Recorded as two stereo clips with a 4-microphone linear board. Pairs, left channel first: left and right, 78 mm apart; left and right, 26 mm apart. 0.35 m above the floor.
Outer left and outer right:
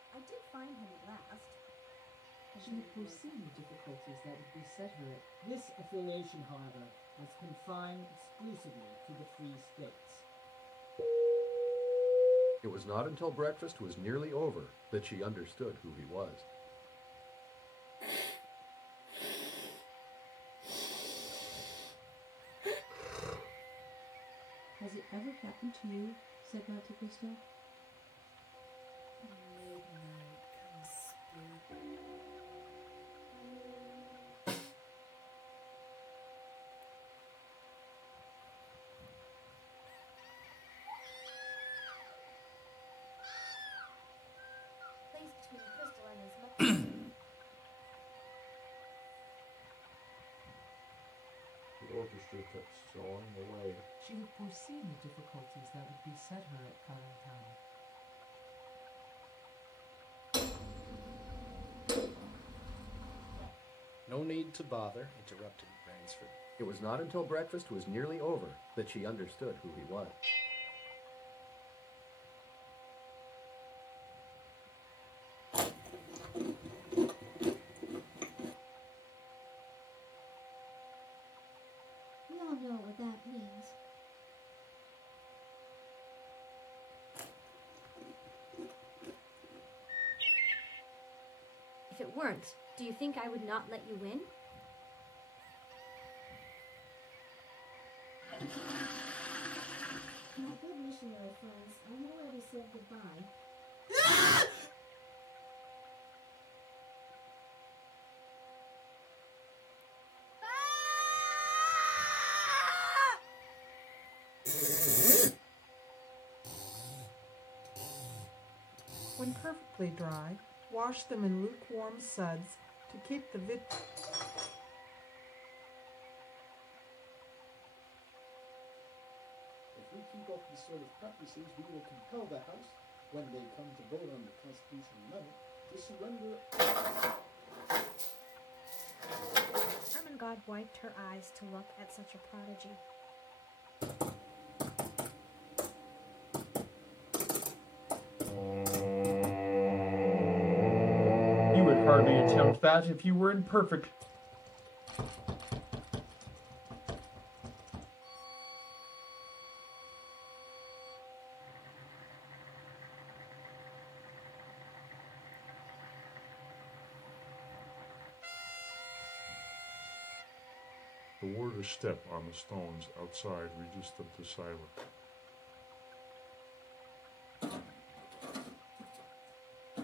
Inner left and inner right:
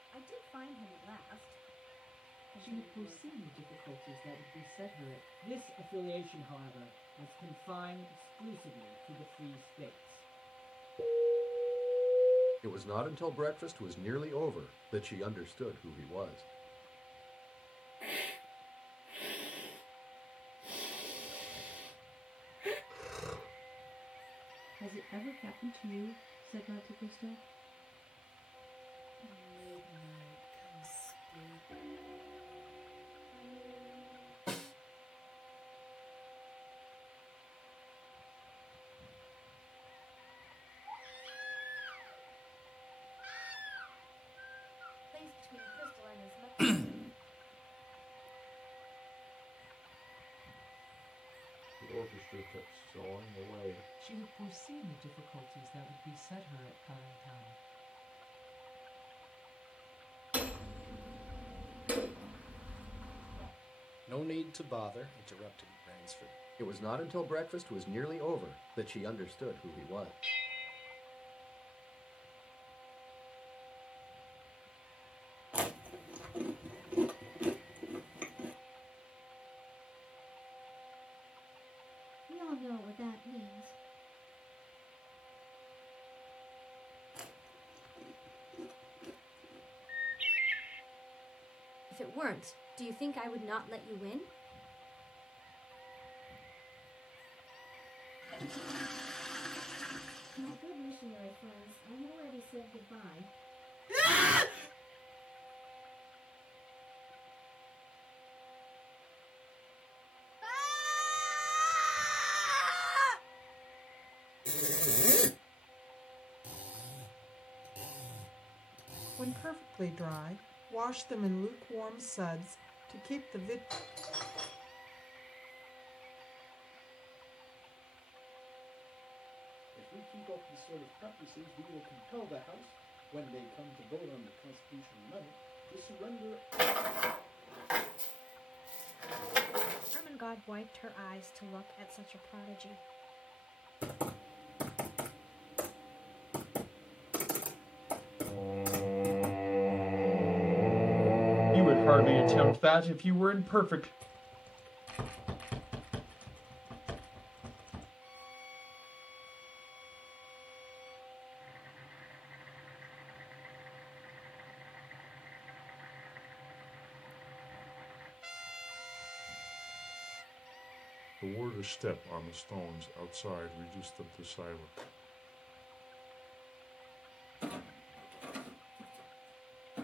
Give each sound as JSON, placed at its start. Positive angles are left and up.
{"t": 0.1, "sound": "a woman speaking", "side_deg": -50, "distance_m": 2.5}
{"t": 2.6, "sound": "a woman speaking", "side_deg": -65, "distance_m": 3.0}
{"t": 5.4, "sound": "a man speaking", "side_deg": -55, "distance_m": 3.0}
{"t": 11.0, "sound": "an alarm", "side_deg": -70, "distance_m": 3.5}
{"t": 12.6, "sound": "a man speaking", "side_deg": -20, "distance_m": 0.9}
{"t": 18.0, "sound": "a hiss", "side_deg": -65, "distance_m": 3.0}
{"t": 22.9, "sound": "breathing", "side_deg": -15, "distance_m": 1.3}
{"t": 24.8, "sound": "a woman speaking", "side_deg": -70, "distance_m": 4.5}
{"t": 29.2, "sound": "whispering", "side_deg": 25, "distance_m": 2.0}
{"t": 31.7, "sound": "a piano", "side_deg": -75, "distance_m": 3.5}
{"t": 34.5, "sound": "a snare drum", "side_deg": 15, "distance_m": 1.6}
{"t": 40.8, "sound": "a baby crying", "side_deg": -70, "distance_m": 4.5}
{"t": 45.1, "sound": "a woman speaking", "side_deg": -55, "distance_m": 2.5}
{"t": 46.6, "sound": "throat clearing", "side_deg": 5, "distance_m": 0.6}
{"t": 51.8, "sound": "a man speaking", "side_deg": -75, "distance_m": 3.0}
{"t": 54.0, "sound": "a woman speaking", "side_deg": -30, "distance_m": 2.5}
{"t": 60.3, "sound": "hammering", "side_deg": -70, "distance_m": 4.5}
{"t": 64.1, "sound": "a man speaking", "side_deg": 15, "distance_m": 0.9}
{"t": 66.6, "sound": "a man speaking", "side_deg": 20, "distance_m": 1.0}
{"t": 70.2, "sound": "a bell", "side_deg": -45, "distance_m": 2.0}
{"t": 75.5, "sound": "chewing", "side_deg": -85, "distance_m": 1.8}
{"t": 82.3, "sound": "a woman speaking", "side_deg": -70, "distance_m": 3.0}
{"t": 87.1, "sound": "chewing", "side_deg": -35, "distance_m": 1.5}
{"t": 89.9, "sound": "a bird", "side_deg": -60, "distance_m": 0.7}
{"t": 91.9, "sound": "a woman speaking", "side_deg": -15, "distance_m": 0.9}
{"t": 98.2, "sound": "a toilet flushing", "side_deg": 15, "distance_m": 0.5}
{"t": 100.3, "sound": "a woman speaking", "side_deg": -60, "distance_m": 4.5}
{"t": 103.9, "sound": "a scream", "side_deg": -65, "distance_m": 3.5}
{"t": 110.4, "sound": "a shout", "side_deg": -20, "distance_m": 0.9}
{"t": 114.5, "sound": "a zipper", "side_deg": 40, "distance_m": 1.0}
{"t": 116.4, "sound": "cutlery clinking", "side_deg": -80, "distance_m": 3.5}
{"t": 119.2, "sound": "a woman speaking", "side_deg": -25, "distance_m": 1.0}
{"t": 123.7, "sound": "a doorbell", "side_deg": 30, "distance_m": 2.0}
{"t": 129.8, "sound": "a man speaking", "side_deg": -75, "distance_m": 4.5}
{"t": 136.5, "sound": "a rattle", "side_deg": -55, "distance_m": 1.6}
{"t": 139.9, "sound": "a woman speaking", "side_deg": 35, "distance_m": 1.0}
{"t": 143.8, "sound": "typing on a keyboard", "side_deg": -80, "distance_m": 4.5}
{"t": 148.3, "sound": "singing", "side_deg": 0, "distance_m": 1.0}
{"t": 151.5, "sound": "a woman speaking", "side_deg": 30, "distance_m": 1.4}
{"t": 154.0, "sound": "a rattle", "side_deg": -75, "distance_m": 5.0}
{"t": 158.0, "sound": "a violin", "side_deg": -75, "distance_m": 3.0}
{"t": 161.3, "sound": "boiling", "side_deg": -75, "distance_m": 5.0}
{"t": 168.2, "sound": "a trumpet", "side_deg": -30, "distance_m": 0.8}
{"t": 171.2, "sound": "a man speaking", "side_deg": -15, "distance_m": 1.0}
{"t": 174.8, "sound": "a microwave", "side_deg": 15, "distance_m": 0.6}
{"t": 177.4, "sound": "a clunk", "side_deg": -75, "distance_m": 4.5}